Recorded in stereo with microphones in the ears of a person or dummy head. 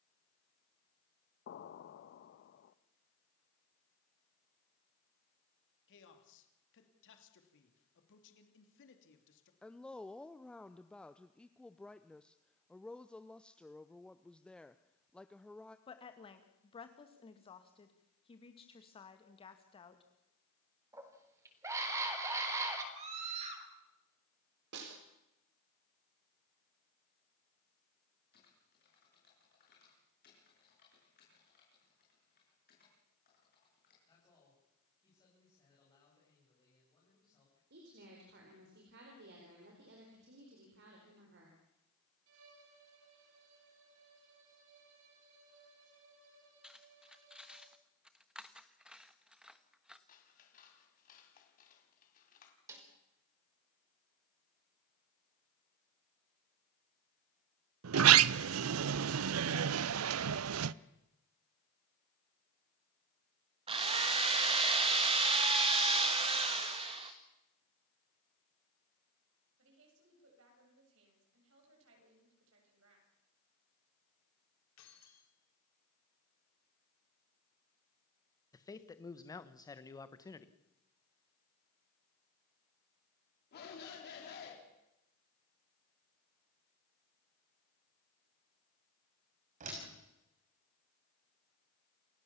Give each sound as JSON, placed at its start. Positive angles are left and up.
{"t": 1.5, "sound": "an explosion", "side_deg": 45, "distance_m": 0.9}
{"t": 5.9, "sound": "a man speaking", "side_deg": 65, "distance_m": 3.0}
{"t": 9.6, "sound": "a woman speaking", "side_deg": 0, "distance_m": 0.6}
{"t": 15.9, "sound": "a woman speaking", "side_deg": 25, "distance_m": 2.5}
{"t": 20.9, "sound": "a scream", "side_deg": -20, "distance_m": 4.0}
{"t": 22.9, "sound": "a scream", "side_deg": -40, "distance_m": 5.5}
{"t": 24.7, "sound": "a snare drum", "side_deg": -65, "distance_m": 4.5}
{"t": 28.3, "sound": "typing on a keyboard", "side_deg": 50, "distance_m": 7.0}
{"t": 34.1, "sound": "a man speaking", "side_deg": 20, "distance_m": 9.0}
{"t": 37.7, "sound": "a woman speaking", "side_deg": -60, "distance_m": 4.5}
{"t": 42.3, "sound": "a violin", "side_deg": -80, "distance_m": 4.5}
{"t": 46.6, "sound": "cutlery clinking", "side_deg": -5, "distance_m": 1.2}
{"t": 50.1, "sound": "scissors", "side_deg": 40, "distance_m": 3.0}
{"t": 52.7, "sound": "a snare drum", "side_deg": -20, "distance_m": 5.0}
{"t": 57.8, "sound": "a sliding door", "side_deg": -85, "distance_m": 0.5}
{"t": 63.7, "sound": "a drill", "side_deg": -35, "distance_m": 1.8}
{"t": 69.6, "sound": "a woman speaking", "side_deg": -80, "distance_m": 8.0}
{"t": 74.8, "sound": "keys jangling", "side_deg": 85, "distance_m": 3.5}
{"t": 78.5, "sound": "a man speaking", "side_deg": 15, "distance_m": 1.2}
{"t": 83.5, "sound": "a shout", "side_deg": 55, "distance_m": 3.5}
{"t": 89.6, "sound": "a door slam", "side_deg": -45, "distance_m": 5.5}